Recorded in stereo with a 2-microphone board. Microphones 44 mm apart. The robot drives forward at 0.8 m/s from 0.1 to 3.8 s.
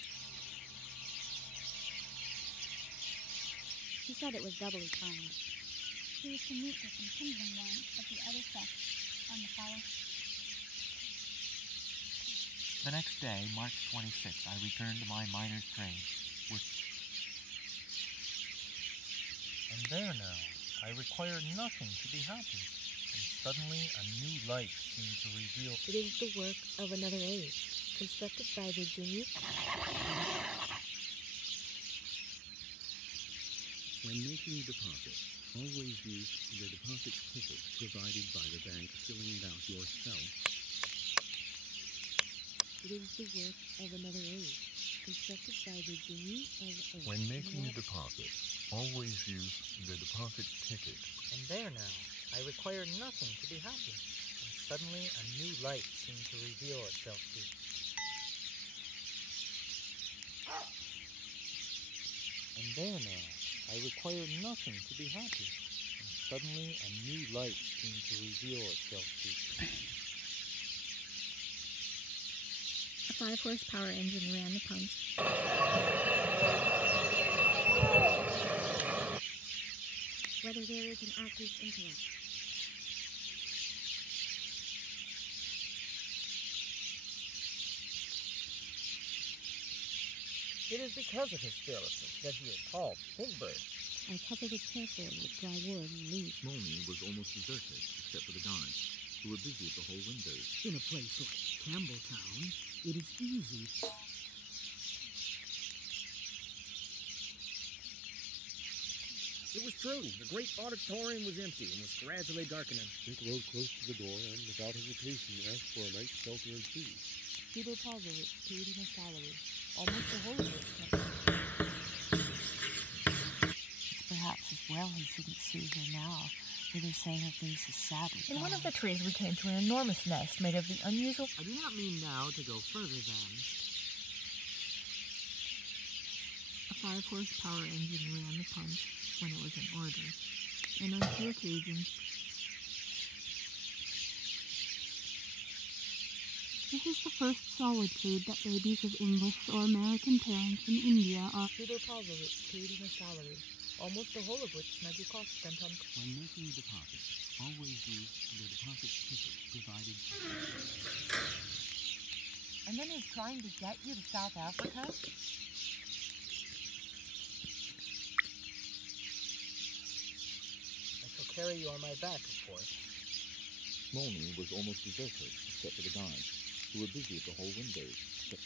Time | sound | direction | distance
4.1 | a woman speaking | 15° left (ahead or behind) | ?
6.2 | a woman speaking | 10° right (ahead or behind) | ?
12.8 | a man speaking | 35° left (ahead or behind) | ?
19.7 | a man speaking | 5° right (ahead or behind) | ?
25.9 | a woman speaking | 10° right (ahead or behind) | ?
29.4 | a squeak | 15° right (ahead or behind) | ?
34.0 | a man speaking | 10° left (ahead or behind) | ?
40.5 | a clap | 20° right (ahead or behind) | ?
42.8 | a woman speaking | centre (ahead or behind) | ?
47.0 | a man speaking | 30° left (ahead or behind) | ?
51.3 | a man speaking | 5° right (ahead or behind) | ?
58.0 | a clink | 30° right (ahead or behind) | ?
60.5 | a dog barking | 60° right (ahead or behind) | ?
62.6 | a man speaking | 30° right (ahead or behind) | ?
69.5 | whispering | 40° left (ahead or behind) | ?
73.1 | a woman speaking | 70° left (ahead or behind) | ?
75.2 | an alarm | 40° right (ahead or behind) | ?
80.4 | a woman speaking | 35° left (ahead or behind) | ?
90.7 | a man speaking | 30° right (ahead or behind) | ?
94.1 | a woman speaking | 55° right (ahead or behind) | ?
96.4 | a man speaking | 25° left (ahead or behind) | ?
100.6 | a man speaking | 40° right (ahead or behind) | ?
103.8 | a snare drum | 80° left | ?
109.5 | a man speaking | 80° right | ?
113.1 | a man speaking | 75° right (ahead or behind) | ?
117.5 | a woman speaking | 65° right (ahead or behind) | ?
119.9 | writing | 50° left (ahead or behind) | ?
123.9 | a woman speaking | 65° left (ahead or behind) | ?
128.3 | a woman speaking | 50° left (ahead or behind) | ?
131.4 | a man speaking | 55° right (ahead or behind) | ?
136.7 | a woman speaking | 70° right (ahead or behind) | ?
141.0 | a door slam | 5° left (ahead or behind) | ?
146.7 | a woman speaking | 70° right (ahead or behind) | ?
151.6 | a woman speaking | 30° left (ahead or behind) | ?
155.9 | a man speaking | 20° left (ahead or behind) | ?
160.1 | a squeak | 5° left (ahead or behind) | ?
162.7 | a woman speaking | 55° right (ahead or behind) | ?
164.6 | a crack | 40° right (ahead or behind) | ?
171.0 | a man speaking | 30° right (ahead or behind) | ?
173.9 | a man speaking | 70° left (ahead or behind) | ?